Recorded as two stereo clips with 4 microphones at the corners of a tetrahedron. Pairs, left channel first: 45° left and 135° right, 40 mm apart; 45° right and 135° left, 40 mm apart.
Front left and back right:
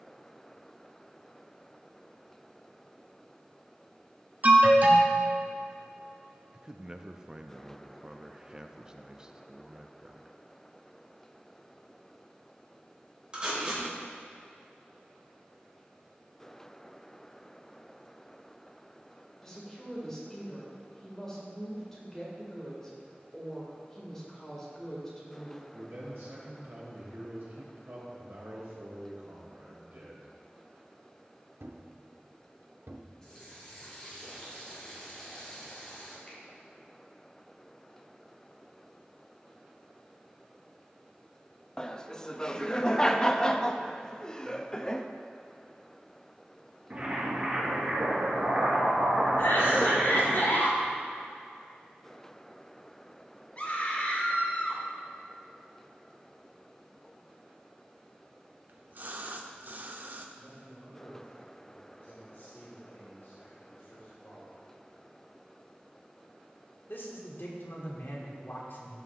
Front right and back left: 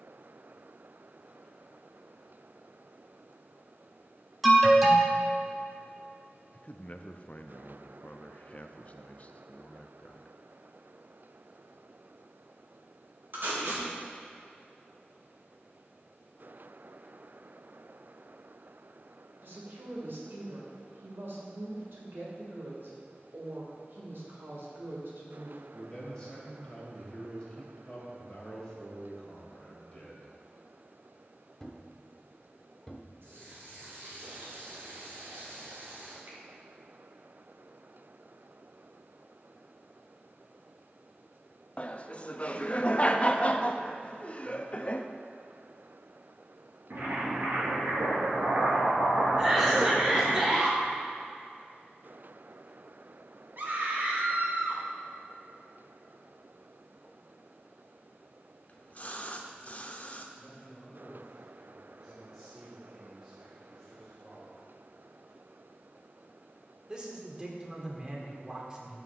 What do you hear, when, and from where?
4.4 s an alarm: 140° right, 1.4 m
6.5 s a man speaking: 70° right, 0.5 m
13.3 s tape being pulled: 160° left, 3 m
19.4 s a woman speaking: 125° left, 3 m
25.7 s a man speaking: 115° right, 3 m
31.6 s a thud: 120° right, 0.9 m
33.2 s a running tap: 115° left, 3.5 m
36.3 s a finger snap: 110° left, 2.5 m
41.8 s laughter: 15° right, 0.6 m
46.9 s boiling: 170° left, 3.5 m
49.4 s a cough: 65° left, 2.5 m
53.6 s a scream: 100° left, 1.9 m
58.7 s a splash: 95° right, 0.7 m
60.4 s a man speaking: 60° left, 2.5 m
66.9 s a man speaking: 70° left, 1.7 m